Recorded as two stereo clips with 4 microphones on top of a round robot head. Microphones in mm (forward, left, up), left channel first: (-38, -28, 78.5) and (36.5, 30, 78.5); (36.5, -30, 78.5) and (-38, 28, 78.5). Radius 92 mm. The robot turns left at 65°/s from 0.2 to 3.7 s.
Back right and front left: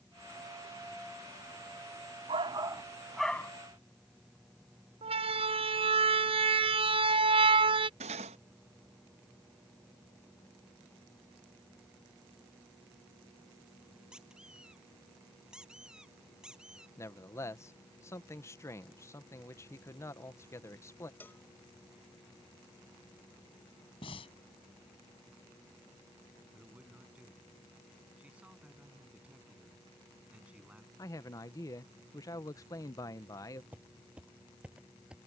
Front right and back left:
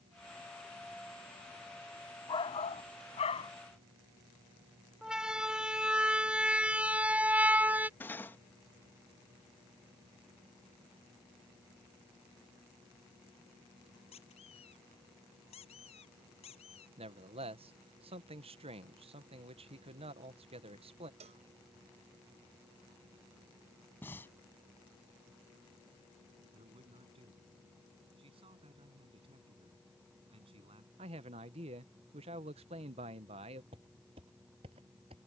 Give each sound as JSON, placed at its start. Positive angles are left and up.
{"t": 2.3, "sound": "a shout", "azimuth_deg": 5}
{"t": 5.0, "sound": "a siren", "azimuth_deg": 60}
{"t": 8.0, "sound": "cutlery clinking", "azimuth_deg": 35}
{"t": 14.1, "sound": "a squeak", "azimuth_deg": -45}
{"t": 17.0, "sound": "a man speaking", "azimuth_deg": 155}
{"t": 21.2, "sound": "a cowbell", "azimuth_deg": 145}
{"t": 24.0, "sound": "breathing", "azimuth_deg": -110}
{"t": 26.5, "sound": "a man speaking", "azimuth_deg": 115}
{"t": 31.0, "sound": "a man speaking", "azimuth_deg": 160}
{"t": 33.7, "sound": "footsteps", "azimuth_deg": 115}